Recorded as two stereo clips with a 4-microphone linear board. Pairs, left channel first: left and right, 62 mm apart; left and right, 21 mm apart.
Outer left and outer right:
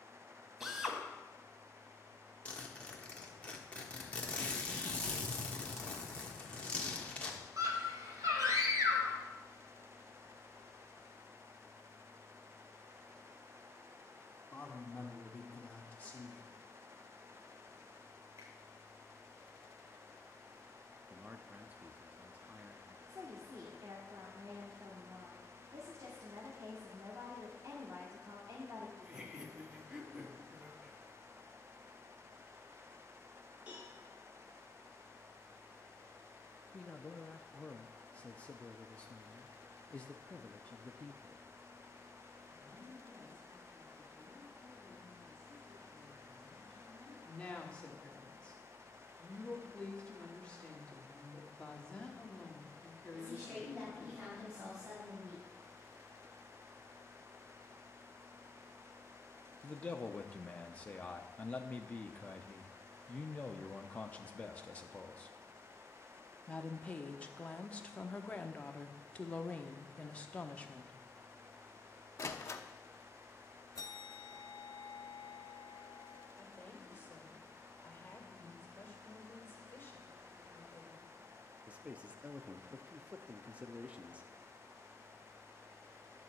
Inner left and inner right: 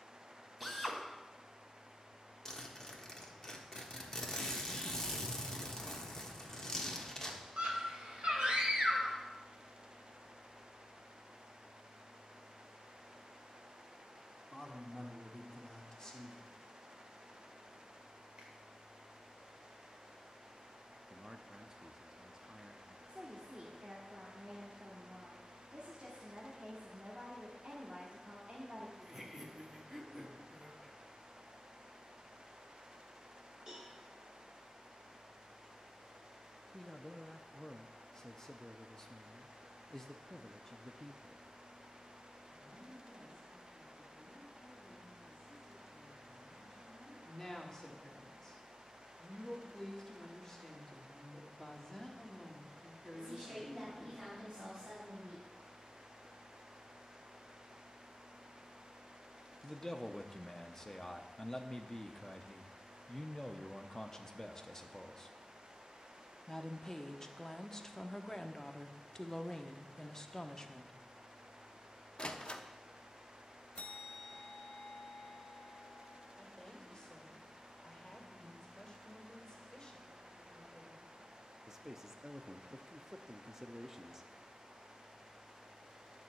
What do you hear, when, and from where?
0.6 s a drill: 5° right (ahead or behind), 1.8 m
2.5 s a zipper: 25° left (ahead or behind), 1.3 m
7.6 s a scream: 65° right (ahead or behind), 2.5 m
14.5 s a man speaking: 25° left (ahead or behind), 1.6 m
18.4 s a finger snap: 50° right (ahead or behind), 2 m
21.1 s a man speaking: 25° right (ahead or behind), 0.6 m
23.1 s a woman speaking: 55° right (ahead or behind), 1.6 m
29.0 s laughter: 10° right (ahead or behind), 1.3 m
33.7 s a cowbell: 20° right (ahead or behind), 5 m
36.7 s a man speaking: 25° left (ahead or behind), 0.5 m
42.5 s a woman speaking: centre (ahead or behind), 4 m
47.2 s a woman speaking: 20° left (ahead or behind), 1.6 m
53.1 s a woman speaking: 25° right (ahead or behind), 3 m
59.6 s a man speaking: 25° left (ahead or behind), 0.6 m
66.5 s a woman speaking: 25° left (ahead or behind), 0.8 m
72.2 s a door slam: 50° left (ahead or behind), 0.8 m
73.8 s a bell: 70° left (ahead or behind), 0.8 m
76.4 s a woman speaking: 35° left (ahead or behind), 2 m
81.7 s a man speaking: 20° right (ahead or behind), 0.6 m